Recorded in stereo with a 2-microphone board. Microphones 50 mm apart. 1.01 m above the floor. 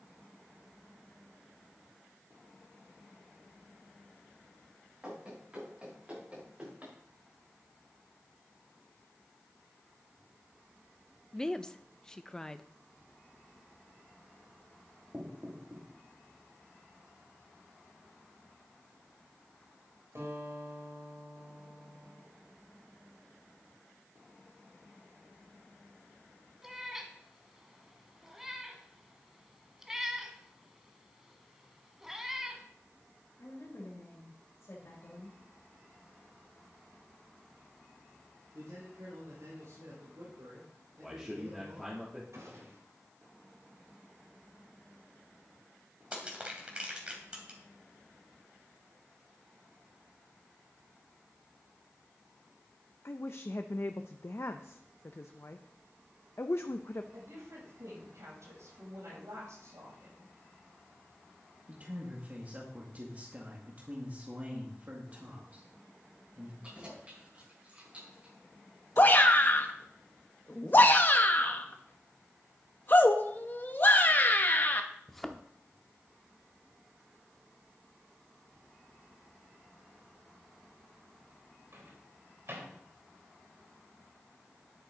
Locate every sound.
5.0 s running footsteps: 25° right (ahead or behind), 6.5 m
11.3 s a woman speaking: 10° left (ahead or behind), 0.6 m
15.1 s knocking: 40° right (ahead or behind), 1.9 m
20.1 s a guitar: 60° right (ahead or behind), 4.5 m
26.6 s a cat meowing: 10° right (ahead or behind), 1.4 m
33.4 s a woman speaking: 65° left (ahead or behind), 3.5 m
38.5 s a man speaking: 80° right, 4 m
41.0 s a man speaking: 5° right (ahead or behind), 2.5 m
42.3 s a gunshot: 80° right, 7 m
46.1 s crushing: 20° right (ahead or behind), 2.5 m
53.0 s a woman speaking: 55° left (ahead or behind), 0.6 m
57.1 s a woman speaking: 85° right, 6.5 m
61.7 s a man speaking: 30° right (ahead or behind), 1.8 m
66.6 s keys jangling: 25° right (ahead or behind), 6 m
69.0 s a shout: 40° left (ahead or behind), 1.2 m
75.1 s a thud: 5° left (ahead or behind), 0.8 m
81.7 s a microwave: 50° right (ahead or behind), 3.5 m